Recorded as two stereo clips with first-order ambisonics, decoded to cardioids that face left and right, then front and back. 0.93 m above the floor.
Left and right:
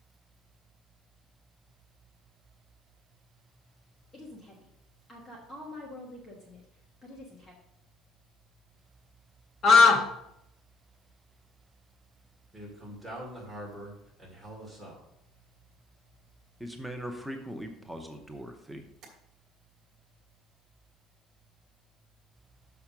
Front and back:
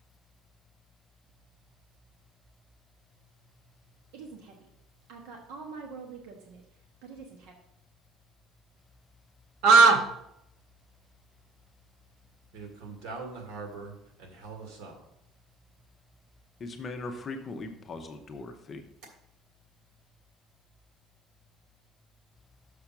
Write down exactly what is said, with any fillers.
It isn't heavy. I've got all my worldly goods in it, but it isn't heavy. Ah! They have come down the harbor and held us up. His men are frequently puzzled, Dorothy.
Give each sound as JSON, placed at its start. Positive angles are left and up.
{"t": 4.1, "sound": "a woman speaking", "azimuth_deg": 165, "distance_m": 1.2}
{"t": 9.6, "sound": "a scream", "azimuth_deg": 150, "distance_m": 1.1}
{"t": 12.5, "sound": "a man speaking", "azimuth_deg": -175, "distance_m": 2.5}
{"t": 16.6, "sound": "a man speaking", "azimuth_deg": -5, "distance_m": 0.7}
{"t": 19.0, "sound": "tapping", "azimuth_deg": -145, "distance_m": 1.7}